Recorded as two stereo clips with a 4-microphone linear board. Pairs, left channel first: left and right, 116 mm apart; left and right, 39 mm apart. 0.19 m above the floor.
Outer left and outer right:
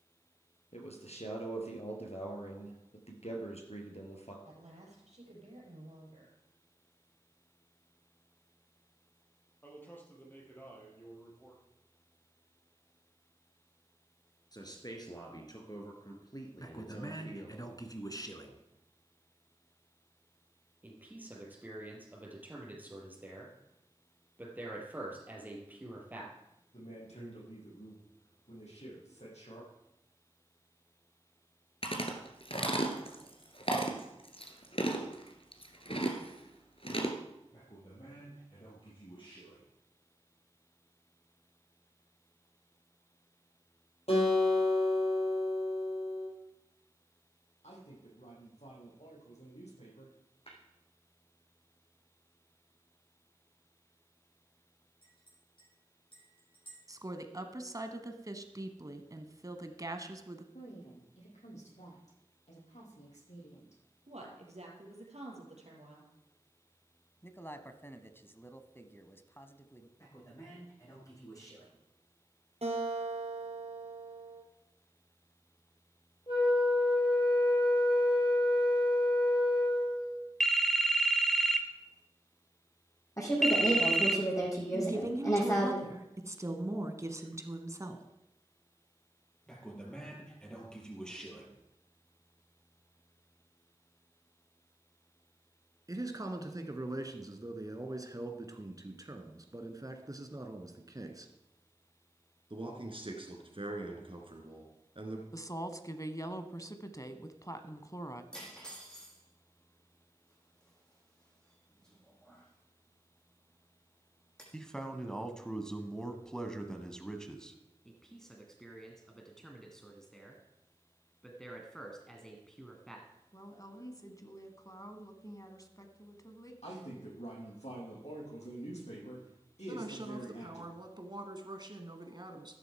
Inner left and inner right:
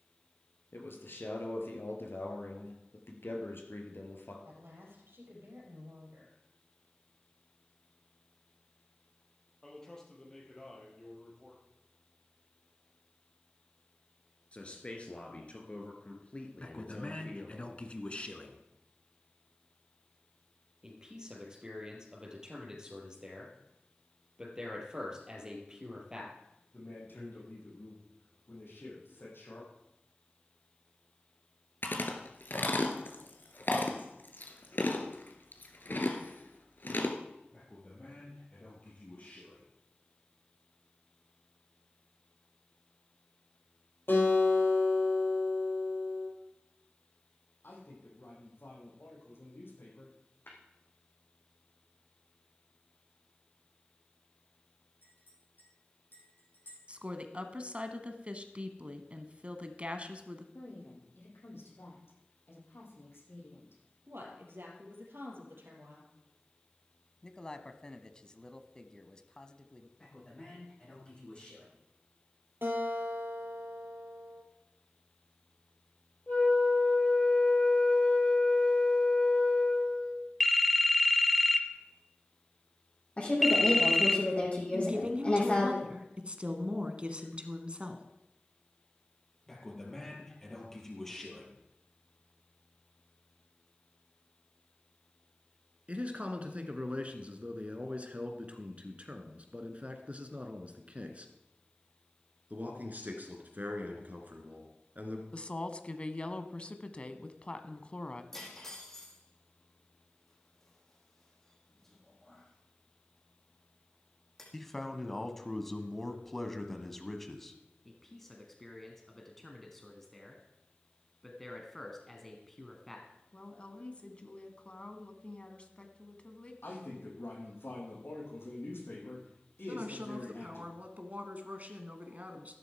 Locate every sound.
0.7 s a man speaking: 70° left (ahead or behind), 3.5 m
4.5 s a woman speaking: 75° right (ahead or behind), 6 m
9.6 s a man speaking: 15° left (ahead or behind), 5 m
14.5 s a man speaking: 35° left (ahead or behind), 2.5 m
16.6 s a man speaking: 35° left (ahead or behind), 1.8 m
20.8 s a man speaking: 15° right (ahead or behind), 4.5 m
26.7 s a man speaking: 70° left (ahead or behind), 7.5 m
31.8 s chewing: 55° left (ahead or behind), 2 m
37.5 s a man speaking: 45° left (ahead or behind), 5 m
44.1 s a guitar: 60° left (ahead or behind), 6.5 m
47.6 s a man speaking: 70° left (ahead or behind), 6.5 m
50.5 s tapping: 55° left (ahead or behind), 5.5 m
55.0 s a clink: 50° left (ahead or behind), 5.5 m
56.9 s a woman speaking: 30° right (ahead or behind), 1.3 m
60.5 s a woman speaking: 80° left, 8 m
64.1 s a woman speaking: 70° right (ahead or behind), 4.5 m
67.2 s a man speaking: 20° left (ahead or behind), 1.1 m
70.0 s a man speaking: 30° left (ahead or behind), 9.5 m
72.6 s a guitar: 65° right (ahead or behind), 3.5 m
76.3 s a flute: 40° left (ahead or behind), 5.5 m
80.4 s a phone ringing: 5° left (ahead or behind), 1.1 m
83.2 s a woman speaking: 30° left (ahead or behind), 6.5 m
84.7 s a woman speaking: 25° right (ahead or behind), 1.6 m
89.5 s a man speaking: 5° left (ahead or behind), 5 m
95.9 s a man speaking: 30° right (ahead or behind), 2.0 m
102.5 s a man speaking: 50° right (ahead or behind), 3 m
105.3 s a woman speaking: 30° left (ahead or behind), 1.1 m
108.3 s cutlery clinking: 5° left (ahead or behind), 5.5 m
114.5 s a man speaking: 5° left (ahead or behind), 1.4 m
117.8 s a man speaking: 5° left (ahead or behind), 1.8 m
123.3 s a woman speaking: 30° left (ahead or behind), 1.7 m
126.6 s a man speaking: 75° left (ahead or behind), 7.5 m
129.7 s a woman speaking: 40° right (ahead or behind), 2.0 m